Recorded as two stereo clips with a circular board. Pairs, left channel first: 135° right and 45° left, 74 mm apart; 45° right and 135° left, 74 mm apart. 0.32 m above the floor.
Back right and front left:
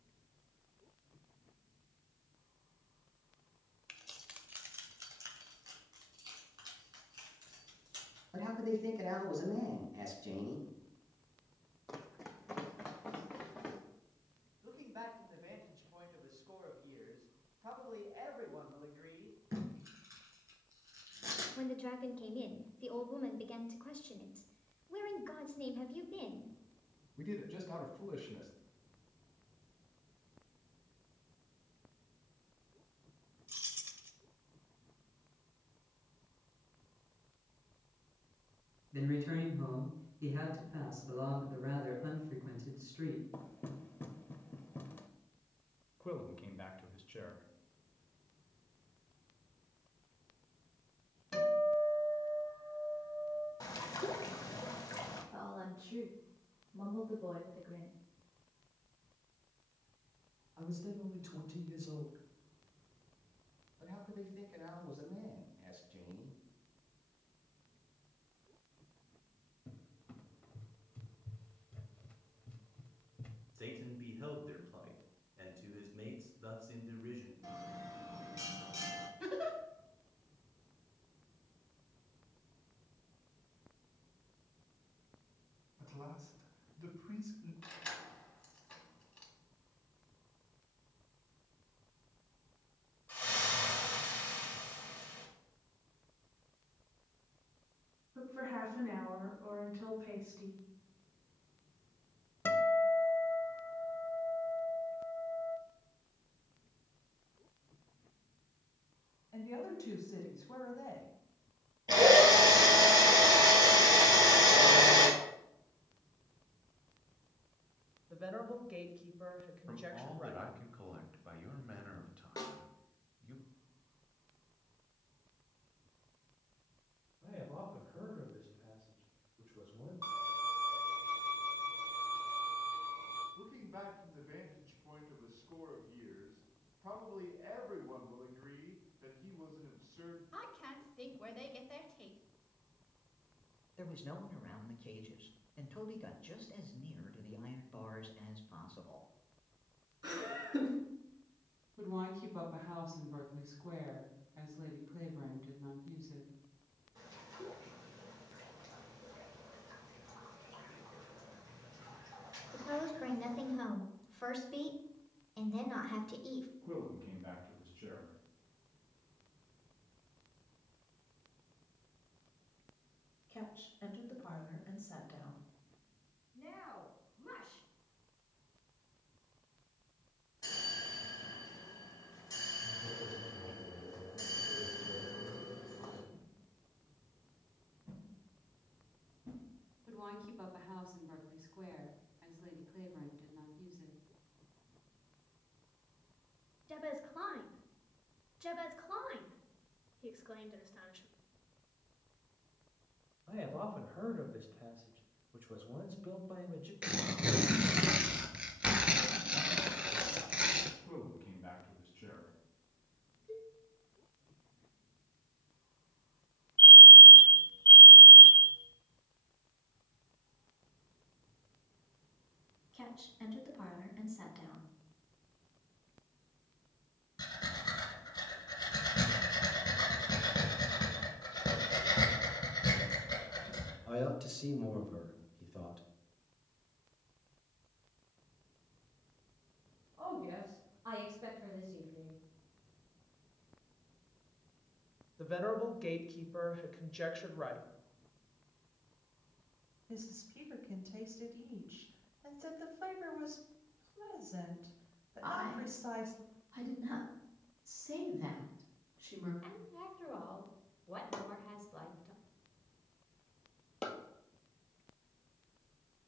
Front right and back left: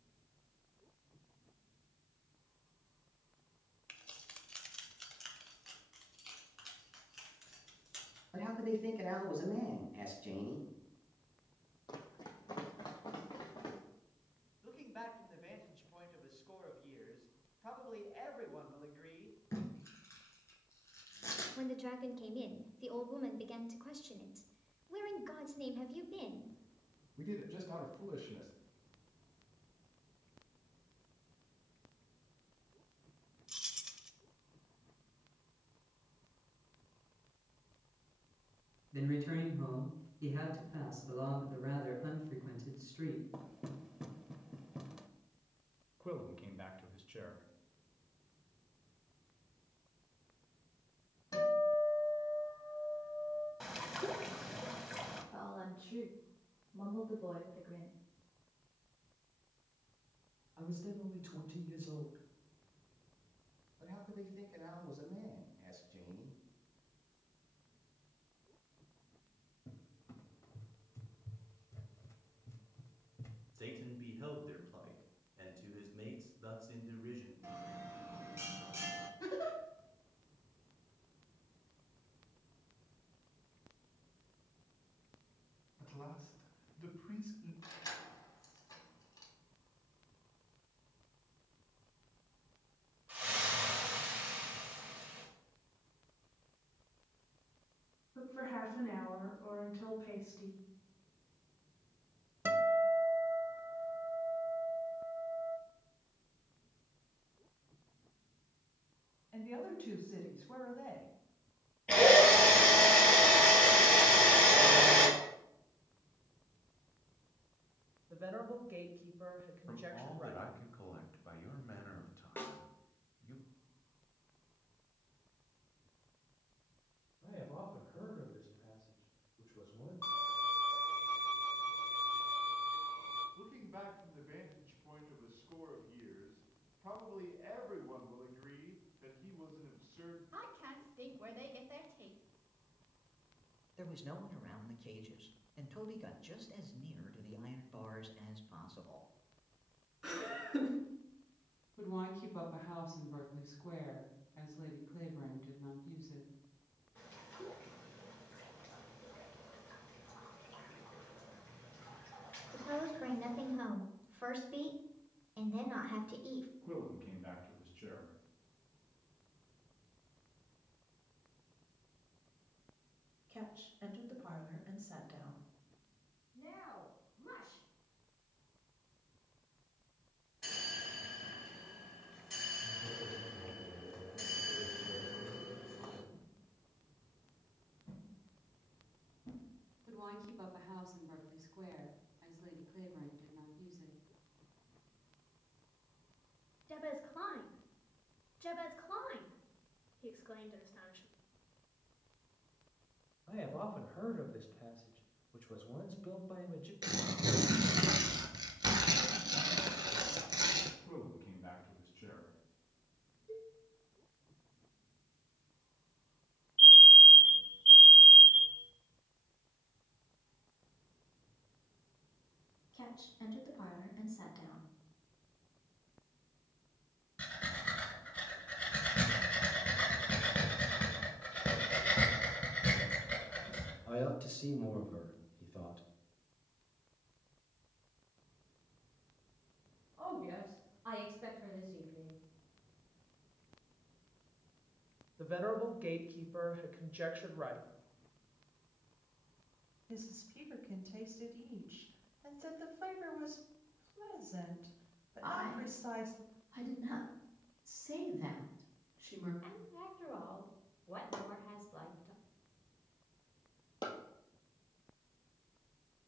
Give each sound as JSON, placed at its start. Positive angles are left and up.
{"t": 3.9, "sound": "keys jangling", "azimuth_deg": -80, "distance_m": 0.8}
{"t": 8.3, "sound": "a man speaking", "azimuth_deg": 70, "distance_m": 2.5}
{"t": 11.9, "sound": "running footsteps", "azimuth_deg": -45, "distance_m": 1.0}
{"t": 14.6, "sound": "a man speaking", "azimuth_deg": 40, "distance_m": 1.6}
{"t": 19.5, "sound": "tape being pulled", "azimuth_deg": 5, "distance_m": 2.5}
{"t": 21.6, "sound": "a woman speaking", "azimuth_deg": -150, "distance_m": 0.8}
{"t": 27.2, "sound": "a man speaking", "azimuth_deg": 135, "distance_m": 1.9}
{"t": 33.5, "sound": "keys jangling", "azimuth_deg": 60, "distance_m": 0.7}
{"t": 38.9, "sound": "a man speaking", "azimuth_deg": 90, "distance_m": 3.5}
{"t": 43.3, "sound": "knocking", "azimuth_deg": -150, "distance_m": 0.6}
{"t": 46.0, "sound": "a man speaking", "azimuth_deg": -175, "distance_m": 1.0}
{"t": 51.3, "sound": "a guitar", "azimuth_deg": -50, "distance_m": 2.0}
{"t": 53.6, "sound": "a bird", "azimuth_deg": -140, "distance_m": 1.1}
{"t": 55.3, "sound": "a woman speaking", "azimuth_deg": 15, "distance_m": 2.0}
{"t": 60.6, "sound": "a man speaking", "azimuth_deg": 80, "distance_m": 2.5}
{"t": 63.8, "sound": "a man speaking", "azimuth_deg": 110, "distance_m": 2.5}
{"t": 69.7, "sound": "a cupboard door", "azimuth_deg": -70, "distance_m": 0.8}
{"t": 73.5, "sound": "a man speaking", "azimuth_deg": 90, "distance_m": 3.0}
{"t": 77.4, "sound": "a bell", "azimuth_deg": 85, "distance_m": 1.0}
{"t": 79.2, "sound": "a giggle", "azimuth_deg": -30, "distance_m": 1.5}
{"t": 85.8, "sound": "a man speaking", "azimuth_deg": 25, "distance_m": 2.5}
{"t": 87.6, "sound": "keys jangling", "azimuth_deg": -60, "distance_m": 1.9}
{"t": 93.1, "sound": "a splash", "azimuth_deg": -175, "distance_m": 1.7}
{"t": 98.2, "sound": "a woman speaking", "azimuth_deg": 0, "distance_m": 3.0}
{"t": 102.5, "sound": "a guitar", "azimuth_deg": 180, "distance_m": 0.7}
{"t": 109.3, "sound": "a woman speaking", "azimuth_deg": -110, "distance_m": 1.9}
{"t": 111.9, "sound": "a drill", "azimuth_deg": 25, "distance_m": 2.5}
{"t": 118.1, "sound": "a woman speaking", "azimuth_deg": 110, "distance_m": 1.0}
{"t": 119.7, "sound": "a man speaking", "azimuth_deg": -20, "distance_m": 1.3}
{"t": 122.4, "sound": "a snare drum", "azimuth_deg": -105, "distance_m": 1.5}
{"t": 127.2, "sound": "a man speaking", "azimuth_deg": -25, "distance_m": 4.5}
{"t": 130.0, "sound": "a violin", "azimuth_deg": 5, "distance_m": 1.9}
{"t": 133.3, "sound": "a man speaking", "azimuth_deg": 80, "distance_m": 2.5}
{"t": 140.3, "sound": "a woman speaking", "azimuth_deg": 150, "distance_m": 1.2}
{"t": 143.8, "sound": "a man speaking", "azimuth_deg": -150, "distance_m": 1.0}
{"t": 150.0, "sound": "laughter", "azimuth_deg": 50, "distance_m": 4.0}
{"t": 151.8, "sound": "a woman speaking", "azimuth_deg": 5, "distance_m": 3.0}
{"t": 156.9, "sound": "a bird", "azimuth_deg": 20, "distance_m": 4.0}
{"t": 162.5, "sound": "a woman speaking", "azimuth_deg": 140, "distance_m": 1.2}
{"t": 166.6, "sound": "a man speaking", "azimuth_deg": 50, "distance_m": 3.5}
{"t": 173.3, "sound": "a woman speaking", "azimuth_deg": -175, "distance_m": 1.4}
{"t": 176.3, "sound": "a woman speaking", "azimuth_deg": -55, "distance_m": 2.5}
{"t": 180.4, "sound": "a bell", "azimuth_deg": -135, "distance_m": 2.0}
{"t": 186.1, "sound": "a whoosh", "azimuth_deg": -10, "distance_m": 2.5}
{"t": 189.9, "sound": "a woman speaking", "azimuth_deg": 110, "distance_m": 2.0}
{"t": 196.7, "sound": "a woman speaking", "azimuth_deg": -15, "distance_m": 1.0}
{"t": 203.3, "sound": "a man speaking", "azimuth_deg": 5, "distance_m": 1.6}
{"t": 206.8, "sound": "tearing paper", "azimuth_deg": 120, "distance_m": 0.9}
{"t": 210.8, "sound": "a man speaking", "azimuth_deg": -65, "distance_m": 1.7}
{"t": 213.3, "sound": "a cowbell", "azimuth_deg": -40, "distance_m": 4.5}
{"t": 216.6, "sound": "a fire alarm", "azimuth_deg": -100, "distance_m": 2.0}
{"t": 222.7, "sound": "a woman speaking", "azimuth_deg": -40, "distance_m": 2.5}
{"t": 227.2, "sound": "breathing", "azimuth_deg": -120, "distance_m": 1.6}
{"t": 233.8, "sound": "a man speaking", "azimuth_deg": -25, "distance_m": 1.6}
{"t": 240.0, "sound": "a woman speaking", "azimuth_deg": 70, "distance_m": 3.0}
{"t": 245.2, "sound": "a woman speaking", "azimuth_deg": 150, "distance_m": 0.9}
{"t": 249.9, "sound": "a woman speaking", "azimuth_deg": 85, "distance_m": 1.5}
{"t": 255.2, "sound": "a woman speaking", "azimuth_deg": 85, "distance_m": 3.0}
{"t": 259.4, "sound": "a woman speaking", "azimuth_deg": -65, "distance_m": 1.6}
{"t": 261.1, "sound": "chopping", "azimuth_deg": -55, "distance_m": 1.7}